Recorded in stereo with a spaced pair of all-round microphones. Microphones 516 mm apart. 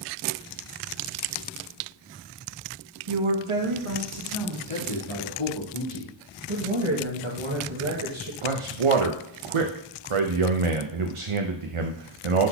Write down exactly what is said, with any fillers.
You were very right to tell me. That is like Hoba Boogie. Good wonder he didn't have one of the records. Glass water, quick, cried the young man, and it was handed to him, and also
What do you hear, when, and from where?
3.1 s a woman speaking: 45° right (ahead or behind), 0.8 m; by 4.6 s 75° right (ahead or behind), 2.5 m
4.7 s a man speaking: 75° left (ahead or behind), 2.5 m
6.5 s a man speaking: 60° right (ahead or behind), 1.7 m
8.4 s a man speaking: 75° right (ahead or behind), 0.7 m